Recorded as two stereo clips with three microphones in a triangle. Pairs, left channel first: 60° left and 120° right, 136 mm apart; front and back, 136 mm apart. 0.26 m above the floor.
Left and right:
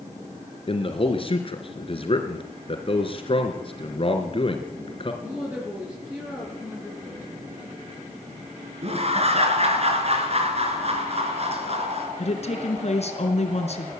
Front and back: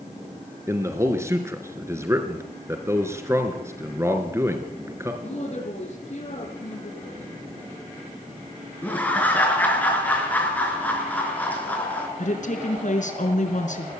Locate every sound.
0.7 s a man speaking: 110° left, 3.5 m
5.2 s a woman speaking: 40° right, 5.5 m
8.8 s laughter: 80° right, 4.5 m
12.2 s a woman speaking: 20° left, 4 m